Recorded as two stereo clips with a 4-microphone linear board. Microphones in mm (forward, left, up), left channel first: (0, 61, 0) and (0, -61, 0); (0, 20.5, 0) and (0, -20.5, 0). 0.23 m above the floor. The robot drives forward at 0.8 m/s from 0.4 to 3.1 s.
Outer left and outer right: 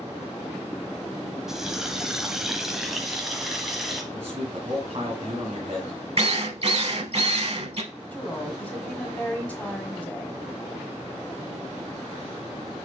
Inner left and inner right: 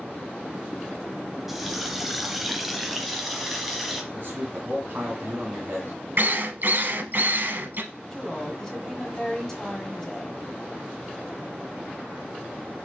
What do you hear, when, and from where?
1.5 s a running tap: 5° right (ahead or behind), 0.8 m
4.1 s a man speaking: 50° right (ahead or behind), 2.0 m
6.2 s a drill: 55° right (ahead or behind), 0.7 m
7.9 s a woman speaking: 15° left (ahead or behind), 1.4 m